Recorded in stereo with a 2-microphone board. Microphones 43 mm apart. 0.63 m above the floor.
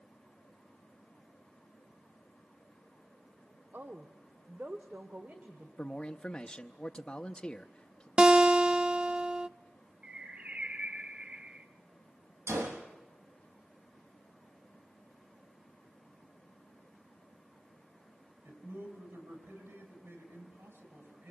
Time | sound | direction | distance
3.7 | a woman speaking | 50° right (ahead or behind) | 1.3 m
5.8 | a man speaking | 20° left (ahead or behind) | 0.7 m
8.2 | a guitar | 20° right (ahead or behind) | 0.5 m
10.0 | a bird | 30° right (ahead or behind) | 1.4 m
12.5 | a gunshot | 85° right | 3.5 m
18.4 | a man speaking | 70° right (ahead or behind) | 5.5 m